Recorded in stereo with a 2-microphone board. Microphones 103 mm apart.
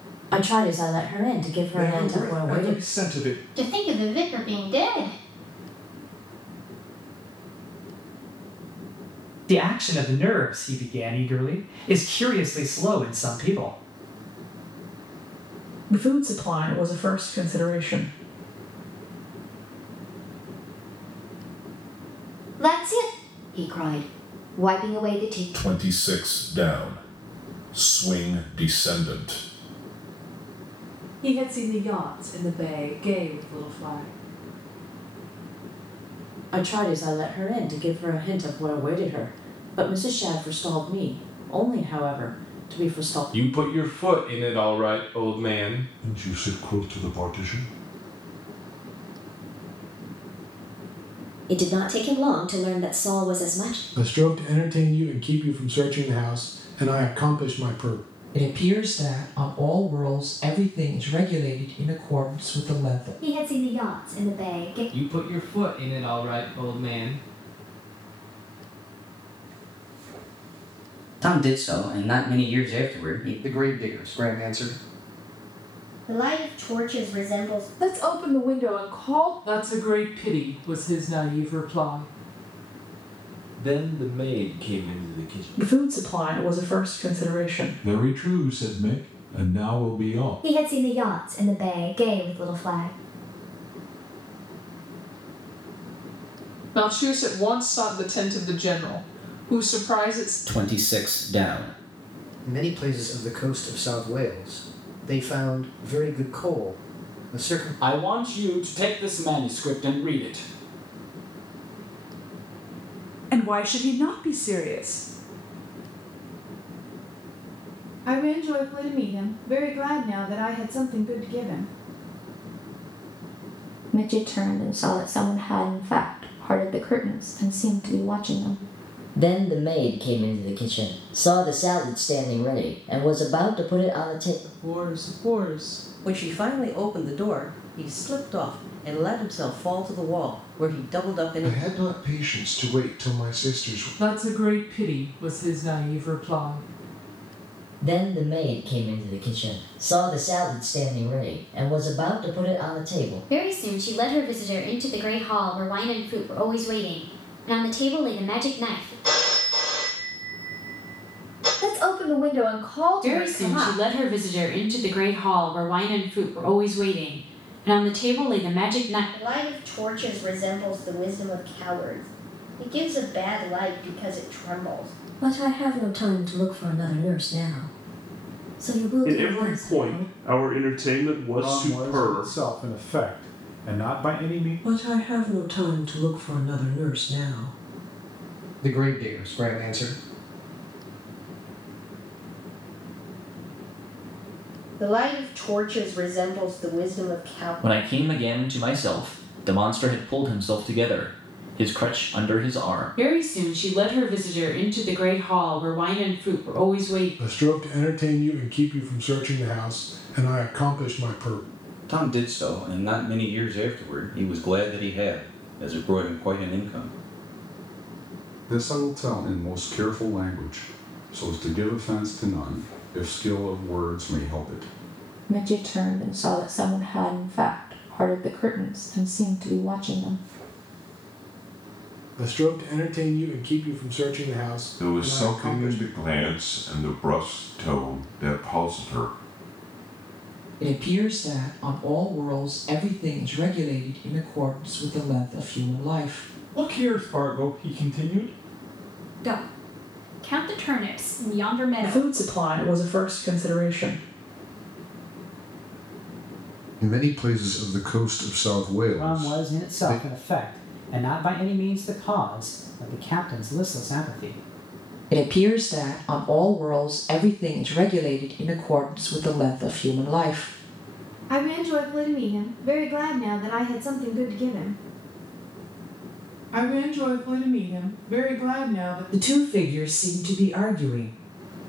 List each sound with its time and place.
0.3 s a woman speaking: 65° right (ahead or behind), 1.3 m
1.7 s a man speaking: 15° left (ahead or behind), 0.9 m
3.6 s a woman speaking: 55° right (ahead or behind), 1.1 m
9.5 s a man speaking: 5° right (ahead or behind), 1.0 m
15.9 s a woman speaking: 55° right (ahead or behind), 1.0 m
22.6 s a woman speaking: 10° left (ahead or behind), 0.8 m
25.5 s a man speaking: 25° right (ahead or behind), 1.0 m
31.2 s a woman speaking: 60° right (ahead or behind), 0.8 m
36.5 s a woman speaking: 40° right (ahead or behind), 0.8 m
43.3 s a man speaking: 10° left (ahead or behind), 0.9 m
46.0 s a man speaking: 85° left, 0.8 m
51.5 s a woman speaking: 60° right (ahead or behind), 0.8 m
54.0 s a man speaking: 50° right (ahead or behind), 0.6 m
58.3 s a woman speaking: 80° right, 1.5 m
63.2 s a woman speaking: 50° right (ahead or behind), 1.3 m
64.9 s a man speaking: 85° right, 1.5 m
71.2 s a man speaking: 5° right (ahead or behind), 1.2 m
73.4 s a man speaking: 35° right (ahead or behind), 1.0 m
76.1 s a woman speaking: 75° right (ahead or behind), 1.6 m
77.8 s a woman speaking: 5° left (ahead or behind), 1.2 m
79.5 s a woman speaking: 60° left (ahead or behind), 0.8 m
83.6 s a man speaking: 50° right (ahead or behind), 0.8 m
85.6 s a woman speaking: 10° left (ahead or behind), 1.1 m
87.8 s a man speaking: 55° right (ahead or behind), 1.3 m
90.4 s a woman speaking: 25° right (ahead or behind), 0.7 m
96.8 s a woman speaking: 55° left (ahead or behind), 0.7 m
100.5 s a man speaking: 65° right (ahead or behind), 0.6 m
102.5 s a man speaking: 5° right (ahead or behind), 1.0 m
107.8 s a man speaking: 45° right (ahead or behind), 0.9 m
113.3 s a woman speaking: 20° left (ahead or behind), 0.5 m
118.0 s a woman speaking: 55° right (ahead or behind), 1.0 m
123.9 s a woman speaking: 15° left (ahead or behind), 0.5 m
129.2 s a man speaking: 55° left (ahead or behind), 0.5 m
134.4 s a woman speaking: 40° right (ahead or behind), 0.5 m
136.1 s a woman speaking: 5° right (ahead or behind), 0.7 m
141.4 s a man speaking: 85° right, 1.1 m
144.0 s a woman speaking: 75° right (ahead or behind), 1.6 m
147.8 s a man speaking: 75° right (ahead or behind), 1.4 m
153.3 s a woman speaking: 30° left (ahead or behind), 0.8 m
159.0 s a phone ringing: 10° right (ahead or behind), 1.5 m
161.6 s a woman speaking: centre (ahead or behind), 1.1 m
163.0 s a woman speaking: 20° right (ahead or behind), 1.0 m
169.1 s a woman speaking: 60° right (ahead or behind), 1.0 m
175.2 s a woman speaking: 35° right (ahead or behind), 1.0 m
179.1 s a man speaking: 45° right (ahead or behind), 0.8 m
181.4 s a man speaking: 15° left (ahead or behind), 0.5 m
184.6 s a woman speaking: 65° right (ahead or behind), 1.1 m
188.6 s a man speaking: 65° right (ahead or behind), 1.5 m
194.8 s a woman speaking: 20° right (ahead or behind), 1.3 m
197.6 s a man speaking: 60° right (ahead or behind), 0.6 m
203.0 s a woman speaking: 65° right (ahead or behind), 1.2 m
207.2 s a man speaking: 25° left (ahead or behind), 0.8 m
211.9 s a man speaking: 85° right, 0.7 m
218.5 s a man speaking: 35° right (ahead or behind), 0.9 m
225.3 s a woman speaking: 25° right (ahead or behind), 1.4 m
232.2 s a man speaking: 30° right (ahead or behind), 0.6 m
234.8 s a man speaking: 15° left (ahead or behind), 0.6 m
240.6 s a woman speaking: 65° right (ahead or behind), 0.9 m
246.6 s a man speaking: 35° right (ahead or behind), 1.0 m
249.2 s a woman speaking: 40° right (ahead or behind), 0.9 m
251.8 s a woman speaking: 80° right, 1.1 m
256.8 s a man speaking: 30° right (ahead or behind), 0.6 m
258.9 s a man speaking: 60° left (ahead or behind), 0.8 m
265.1 s a woman speaking: 10° left (ahead or behind), 0.7 m
271.3 s a woman speaking: 40° right (ahead or behind), 0.9 m
276.5 s a woman speaking: 85° right, 1.3 m
279.1 s a woman speaking: 85° right, 1.3 m